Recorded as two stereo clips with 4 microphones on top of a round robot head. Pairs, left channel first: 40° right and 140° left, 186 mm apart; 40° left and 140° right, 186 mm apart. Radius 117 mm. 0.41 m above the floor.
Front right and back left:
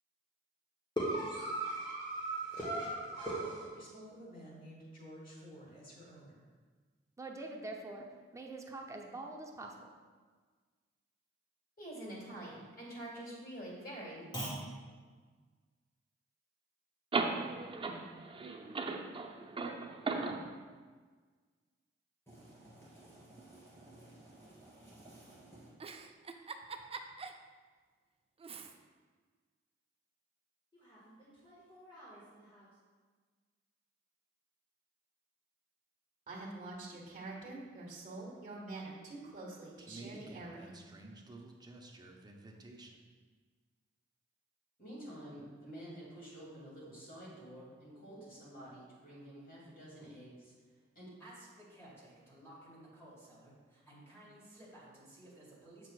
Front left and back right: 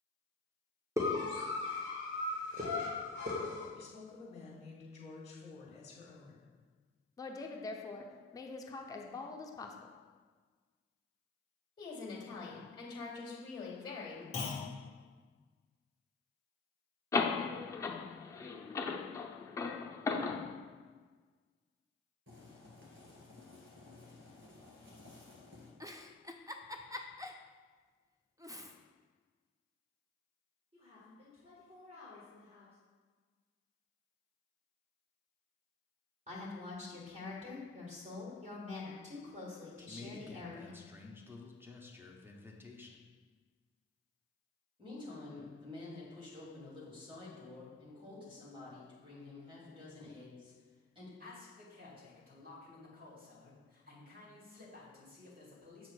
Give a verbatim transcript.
She spoke of a man named George Ford as her owner. Lord David, therefore, made his cock as bald as possible. He is an Italian and charges really very I have watched your character, your soul, your manner too closely to share the error. That strange little gesture of invitation. Meantime, the man had pushed open a little side door and called to somebody to bring him half a dozen eggs. And ask the caretaker to lock him in the coal cellar, and kindly slip out and see if there's a police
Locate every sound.
1.0 s a scream: 80° right, 1.0 m; by 3.6 s 110° right, 2 m
3.8 s a woman speaking: 10° right, 2.5 m
7.2 s a woman speaking: 85° left, 0.8 m
11.8 s a woman speaking: 20° right, 2.5 m
14.3 s a clunk: 10° left, 1.9 m
17.1 s a door slam: 105° left, 0.7 m
22.3 s boiling: 120° right, 1.5 m
25.8 s a giggle: 165° left, 0.5 m
30.7 s a woman speaking: 95° right, 1.5 m
36.3 s a woman speaking: straight behind, 1.5 m
39.8 s a man speaking: 165° left, 0.9 m
44.8 s a woman speaking: 75° right, 2.5 m
51.2 s a man speaking: 115° right, 2.5 m